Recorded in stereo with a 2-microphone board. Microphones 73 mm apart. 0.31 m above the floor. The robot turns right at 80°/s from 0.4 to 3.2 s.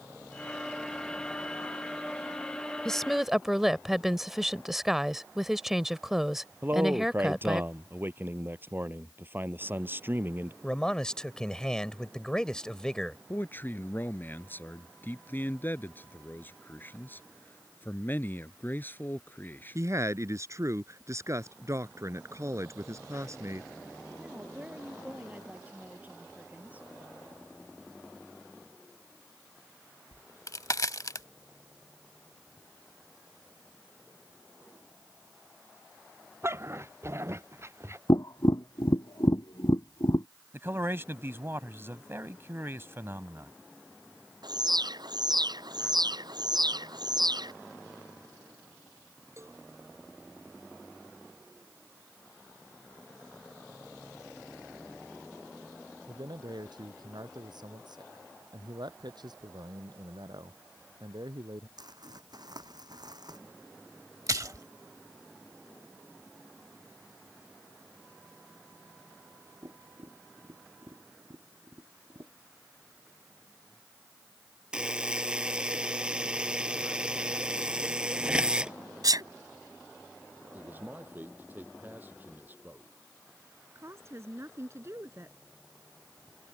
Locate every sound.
2.9 s a woman speaking: 10° left (ahead or behind); by 7.6 s 5° right (ahead or behind)
6.6 s a man speaking: 30° right (ahead or behind)
10.6 s a man speaking: 10° left (ahead or behind)
13.3 s a man speaking: 30° left (ahead or behind)
19.8 s a woman speaking: 40° right (ahead or behind)
24.2 s a woman speaking: 20° right (ahead or behind)
30.1 s a crack: 55° left (ahead or behind)
36.4 s a dog barking: 35° right (ahead or behind)
38.1 s tapping: 70° left (ahead or behind)
40.5 s a man speaking: 35° right (ahead or behind)
44.4 s an alarm: 70° right (ahead or behind)
49.4 s a cowbell: 35° right (ahead or behind)
56.1 s a man speaking: 70° right (ahead or behind)
61.8 s crumpling: 65° right (ahead or behind)
64.3 s a splash: 50° right (ahead or behind)
69.6 s tapping: 55° right (ahead or behind)
74.7 s a buzzer: 10° right (ahead or behind)
79.0 s a sneeze: 60° right (ahead or behind)
80.5 s a man speaking: 25° right (ahead or behind)
83.8 s a woman speaking: 35° right (ahead or behind)